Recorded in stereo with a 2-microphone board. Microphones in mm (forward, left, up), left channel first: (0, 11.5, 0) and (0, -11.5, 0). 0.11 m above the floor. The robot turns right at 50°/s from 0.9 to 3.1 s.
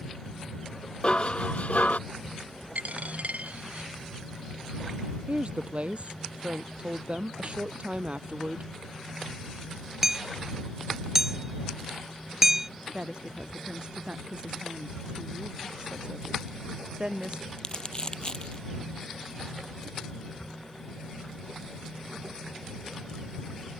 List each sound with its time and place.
1.0 s dishes clattering: 45° left; by 2.0 s 90° left
2.8 s a dropped coin: 85° right; by 3.9 s 75° right (ahead or behind)
5.3 s a woman speaking: 55° right (ahead or behind)
10.0 s hammering: 20° right (ahead or behind)
12.9 s a woman speaking: 45° right (ahead or behind)
17.6 s crumpling: 40° left (ahead or behind)